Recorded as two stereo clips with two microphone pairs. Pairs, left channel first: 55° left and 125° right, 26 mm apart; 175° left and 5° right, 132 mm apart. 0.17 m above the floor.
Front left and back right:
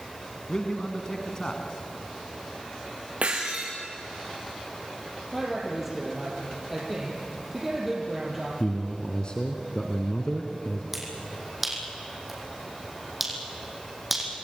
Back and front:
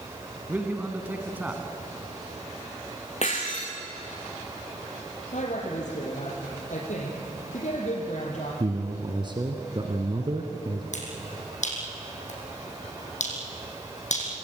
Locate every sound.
0.5 s a man speaking: 60° left, 1.6 m
3.2 s breaking glass: 155° right, 6 m
5.3 s a woman speaking: 150° left, 4.5 m
8.6 s a man speaking: 25° left, 1.6 m
10.9 s a finger snap: 150° left, 5 m